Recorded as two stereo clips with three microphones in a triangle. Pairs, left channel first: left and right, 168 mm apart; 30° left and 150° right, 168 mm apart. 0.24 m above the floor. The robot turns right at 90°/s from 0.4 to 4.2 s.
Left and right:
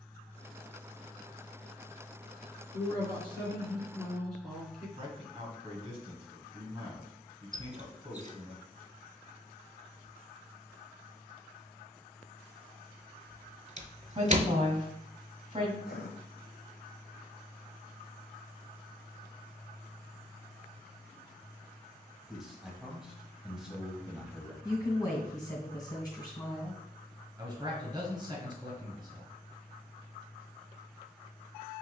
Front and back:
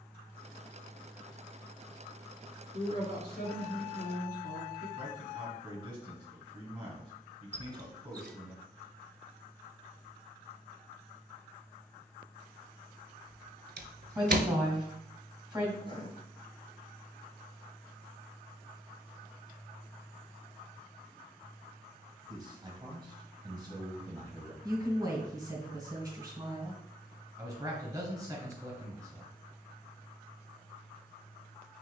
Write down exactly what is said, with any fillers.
There were about seven hundred miles long. Hiking out for a distance of three miles, we came up close enough. twenty-five. Fred Road. Yes, I promised, and so the matter read. You can wait, he said with a sinister smile. I was perhaps a dozen seconds collecting myself.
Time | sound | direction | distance
2.7 | a man speaking | 130° right | 2.5 m
5.0 | a man speaking | 95° right | 1.5 m
7.5 | a squeak | 140° right | 0.6 m
14.2 | a woman speaking | 70° right | 1.4 m
15.8 | writing | 90° left | 0.8 m
22.3 | a man speaking | 175° right | 1.2 m
24.6 | a woman speaking | 150° left | 1.8 m
27.4 | a man speaking | 110° right | 1.4 m